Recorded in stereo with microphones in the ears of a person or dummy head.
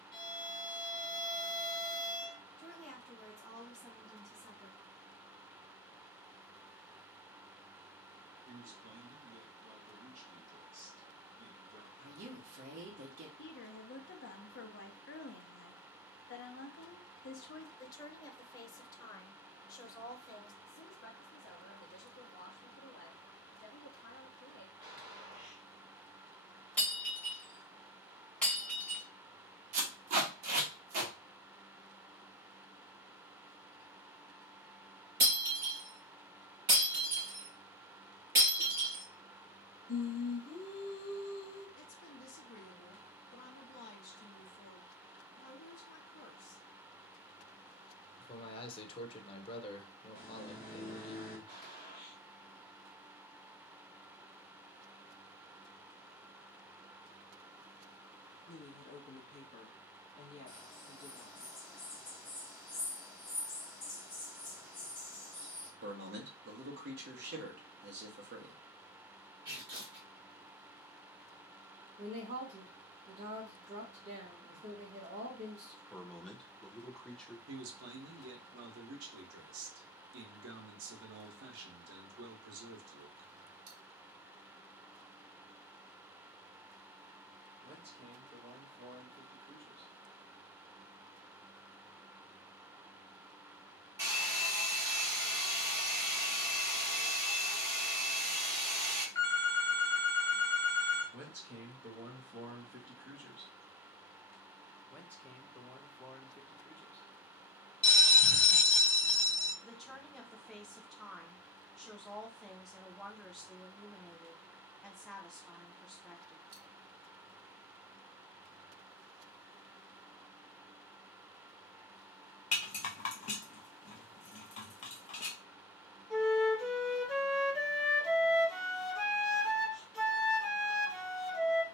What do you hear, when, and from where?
0.1 s a violin: 30° left (ahead or behind), 0.9 m
2.6 s a woman speaking: 5° left (ahead or behind), 1.4 m
8.5 s a man speaking: 40° right (ahead or behind), 1.7 m
12.0 s a woman speaking: 55° right (ahead or behind), 1.0 m
13.4 s a woman speaking: 55° left (ahead or behind), 0.8 m
17.8 s a woman speaking: 20° left (ahead or behind), 0.6 m
20.6 s a woman speaking: 50° left (ahead or behind), 0.9 m
24.8 s a gunshot: 20° right (ahead or behind), 2 m
26.8 s breaking glass: 10° left (ahead or behind), 2.5 m
29.7 s tape being pulled: 45° right (ahead or behind), 1.2 m
35.2 s breaking glass: 20° right (ahead or behind), 2 m
39.9 s singing: 45° left (ahead or behind), 0.9 m
41.8 s a woman speaking: 55° left (ahead or behind), 1.0 m
48.2 s a man speaking: 25° left (ahead or behind), 0.6 m
50.1 s a microwave: 25° right (ahead or behind), 2.5 m
51.5 s a gunshot: 25° right (ahead or behind), 2 m
58.5 s a woman speaking: 35° left (ahead or behind), 1.8 m
60.5 s a bird: 25° left (ahead or behind), 1.5 m
65.8 s a man speaking: 55° right (ahead or behind), 0.9 m
69.5 s tearing paper: 25° right (ahead or behind), 2 m
72.0 s a woman speaking: 35° right (ahead or behind), 1.0 m
75.9 s a man speaking: centre (ahead or behind), 0.8 m
77.5 s a man speaking: 80° right, 1.0 m
83.7 s a dropped coin: 60° right (ahead or behind), 1.1 m
87.6 s a man speaking: 30° right (ahead or behind), 1.4 m
94.0 s a hair dryer: 15° right (ahead or behind), 1.5 m
99.2 s a phone ringing: 20° left (ahead or behind), 1.0 m
101.1 s a man speaking: 15° right (ahead or behind), 1.3 m
104.9 s a man speaking: 10° left (ahead or behind), 0.7 m
107.8 s a bell: 5° left (ahead or behind), 0.7 m
109.6 s a woman speaking: centre (ahead or behind), 0.8 m
116.5 s a dropped coin: 40° right (ahead or behind), 1.0 m
122.5 s a rattle: 40° left (ahead or behind), 0.7 m
126.1 s a flute: 5° right (ahead or behind), 0.6 m